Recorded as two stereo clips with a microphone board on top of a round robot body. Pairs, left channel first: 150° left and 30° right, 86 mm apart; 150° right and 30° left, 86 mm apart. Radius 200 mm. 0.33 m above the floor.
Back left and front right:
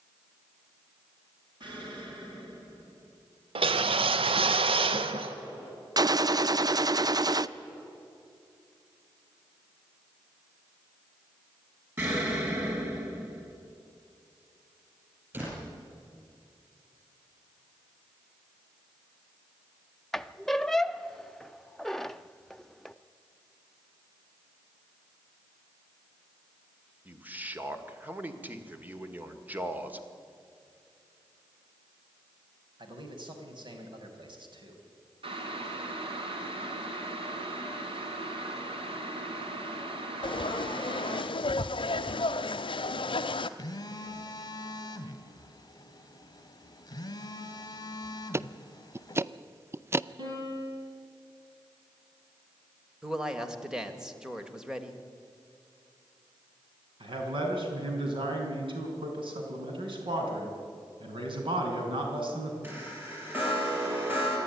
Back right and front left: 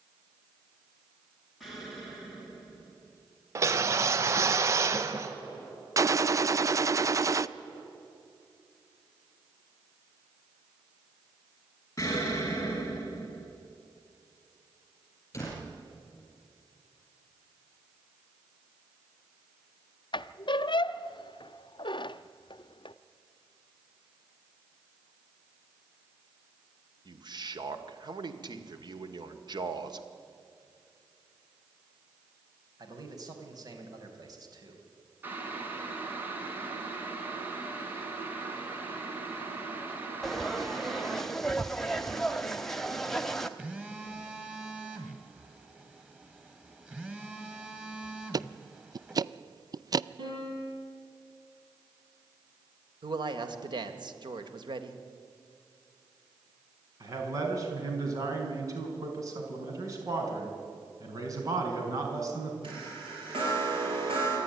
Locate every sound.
1.6 s an explosion: 60° right, 5 m
3.5 s a whoosh: 25° right, 0.8 m
6.0 s a gunshot: 10° right, 0.7 m
12.0 s an explosion: 95° right, 4 m
15.3 s a door slam: 95° right, 8 m
20.1 s a squeak: 125° right, 0.5 m
27.1 s a man speaking: 35° left, 2 m
32.8 s a man speaking: 10° right, 4 m
35.2 s boiling: 40° right, 2.5 m
40.2 s frying: 125° left, 0.5 m
43.6 s a phone buzzing: 105° left, 2.0 m
48.3 s ticking: 20° left, 0.6 m
50.2 s a piano: 5° left, 5.5 m
53.0 s a woman speaking: 50° left, 2.0 m
57.0 s a man speaking: 20° right, 4.5 m
62.6 s a chime: 35° left, 7 m